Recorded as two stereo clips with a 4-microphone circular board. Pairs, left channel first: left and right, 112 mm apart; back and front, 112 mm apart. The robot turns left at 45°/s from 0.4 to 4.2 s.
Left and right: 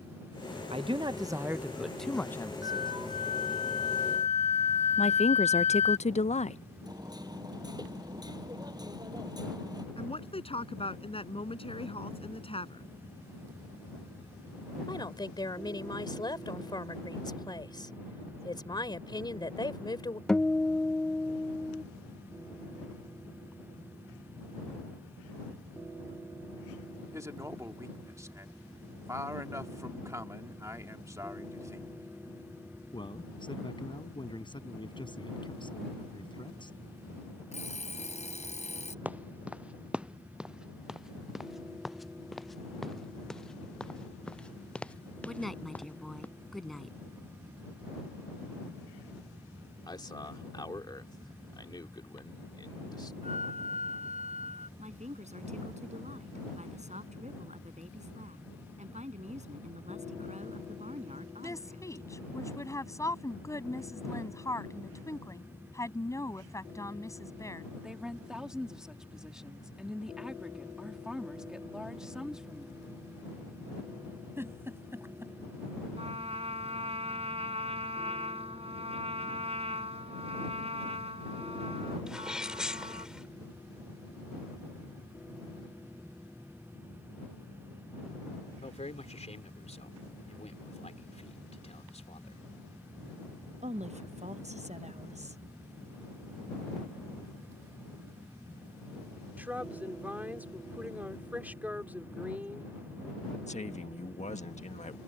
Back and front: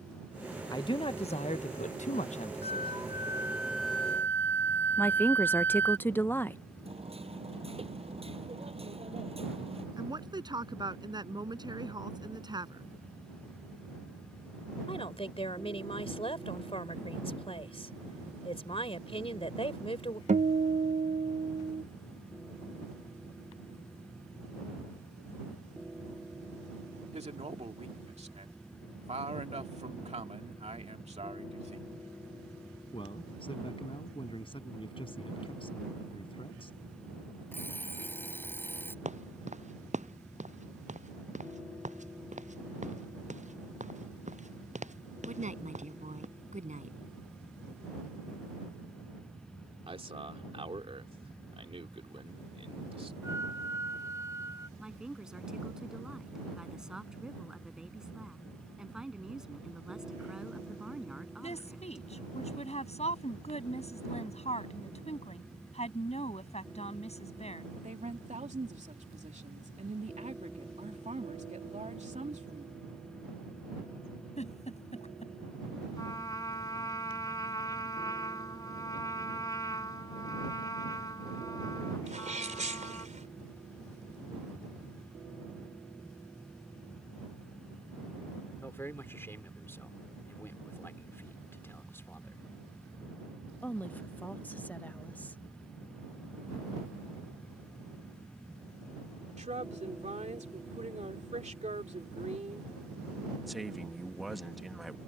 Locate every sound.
0.7 s a man speaking: 125° right; by 2.9 s 135° left
2.6 s a flute: 35° right; by 6.0 s 110° right
5.0 s a woman speaking: 105° left
6.8 s hammering: 35° right
10.0 s a woman speaking: 55° left
14.9 s a woman speaking: 140° left
20.3 s a guitar: 5° left
27.1 s a man speaking: 25° right
32.9 s a man speaking: 135° left
37.5 s an alarm clock: 105° left
39.0 s footsteps: 15° right; by 46.3 s 15° left
45.3 s a woman speaking: straight ahead
49.9 s a man speaking: 40° left
53.2 s a flute: 65° right
54.8 s a woman speaking: 85° right
61.4 s a woman speaking: 155° left
67.8 s a woman speaking: 5° right
74.4 s a giggle: 160° right
76.0 s a trumpet: 120° right
82.1 s a sneeze: 5° right
88.6 s a man speaking: 110° left
93.6 s a woman speaking: 105° right
99.4 s a woman speaking: 15° right
103.5 s a man speaking: 90° left